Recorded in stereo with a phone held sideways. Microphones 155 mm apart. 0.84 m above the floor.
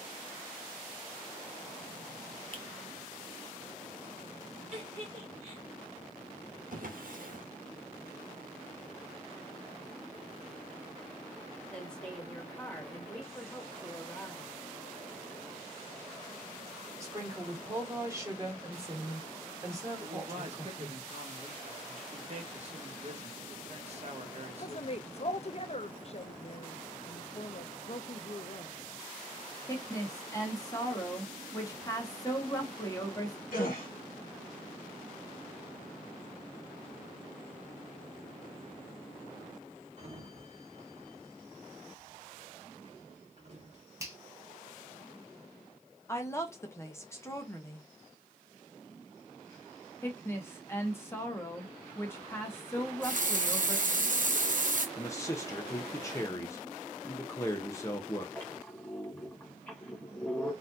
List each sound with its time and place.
2.5 s a finger snap: 70° left (ahead or behind), 0.8 m
4.7 s a giggle: 50° right (ahead or behind), 1.5 m
6.7 s a drawer: 70° right (ahead or behind), 0.9 m
11.7 s a woman speaking: 5° left (ahead or behind), 1.7 m
17.0 s a woman speaking: 20° right (ahead or behind), 1.9 m
20.0 s a man speaking: 45° right (ahead or behind), 1.1 m
24.6 s a woman speaking: 45° left (ahead or behind), 0.5 m
29.7 s a woman speaking: 25° left (ahead or behind), 1.5 m
33.5 s a gasp: 75° left (ahead or behind), 1.7 m
40.0 s a sliding door: 50° right (ahead or behind), 1.7 m
44.0 s a finger snap: 20° right (ahead or behind), 1.1 m
46.1 s a woman speaking: 20° left (ahead or behind), 0.8 m
50.0 s a woman speaking: 15° left (ahead or behind), 1.2 m
52.8 s a running tap: 60° right (ahead or behind), 0.6 m
55.0 s a man speaking: 20° left (ahead or behind), 0.6 m
58.4 s a squeak: 5° left (ahead or behind), 2 m